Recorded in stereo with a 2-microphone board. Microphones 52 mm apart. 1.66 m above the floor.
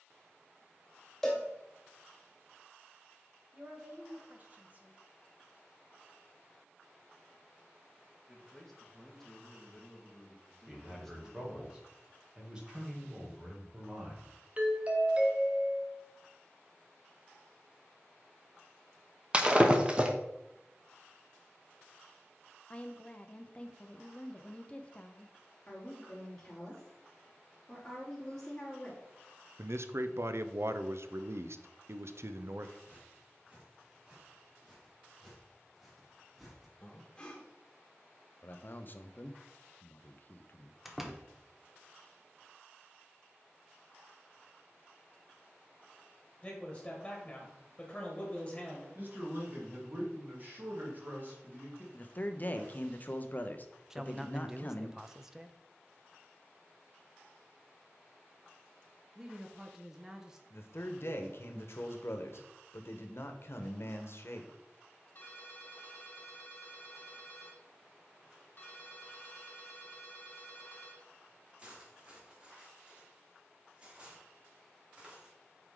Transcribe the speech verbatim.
You're evading the question, sir. She had her troubles and was turning over in her mind. I am glad and thankful that you learned it when you did die. Are we growing callous? Or are we losing our wits? When this great body of water was released, it was to the north. But I found something. Nick would have stepped back now, but Colonel Woodville's hand... Mister Lincoln had written a short address for the... The third day came the Trolls' brothers. Shall we not, not come in the Apostles' Day? Leaving a part to His Majesty. The third day came the Trolls' brothers, but they did not come in man's shape.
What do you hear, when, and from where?
1.2 s a cowbell: 5° left (ahead or behind), 2.5 m
3.5 s a woman speaking: 35° right (ahead or behind), 1.8 m
8.3 s a man speaking: 10° left (ahead or behind), 1.9 m
10.7 s a man speaking: 20° right (ahead or behind), 2.5 m
14.6 s a doorbell: 25° right (ahead or behind), 1.2 m
19.3 s breaking glass: 25° right (ahead or behind), 0.9 m
22.7 s a woman speaking: 25° left (ahead or behind), 0.7 m
25.7 s a woman speaking: 15° left (ahead or behind), 3.5 m
29.6 s a man speaking: 65° right (ahead or behind), 0.6 m
32.9 s footsteps: 30° right (ahead or behind), 2.5 m; by 36.7 s 5° right (ahead or behind), 4.5 m
36.8 s breathing: 15° left (ahead or behind), 1.5 m
38.4 s a man speaking: 40° left (ahead or behind), 0.7 m
40.9 s a door slam: 5° right (ahead or behind), 1.0 m
46.4 s a man speaking: 10° left (ahead or behind), 1.8 m
49.0 s a man speaking: 40° right (ahead or behind), 3 m
51.9 s a man speaking: 35° left (ahead or behind), 0.8 m
53.9 s a man speaking: 10° right (ahead or behind), 0.5 m
59.1 s a woman speaking: 15° right (ahead or behind), 0.8 m
60.5 s a man speaking: 55° left (ahead or behind), 1.1 m
65.2 s a ringtone: 35° left (ahead or behind), 2.5 m
71.6 s cutlery clinking: 25° right (ahead or behind), 2.5 m